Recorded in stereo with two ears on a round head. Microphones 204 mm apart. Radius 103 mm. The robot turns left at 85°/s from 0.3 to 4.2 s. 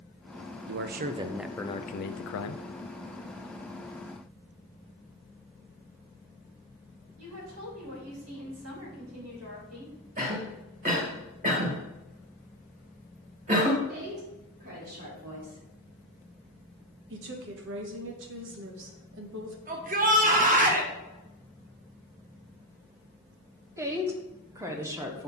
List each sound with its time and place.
0.7 s a man speaking: 115° right, 0.6 m; by 2.6 s 80° left, 0.6 m
7.2 s a woman speaking: 65° right (ahead or behind), 3 m
10.2 s a cough: 35° right (ahead or behind), 1.9 m
13.9 s a woman speaking: 40° right (ahead or behind), 3 m
17.1 s a woman speaking: 55° right (ahead or behind), 1.1 m
19.7 s a shout: 35° right (ahead or behind), 1.5 m
23.8 s a woman speaking: 15° right (ahead or behind), 0.8 m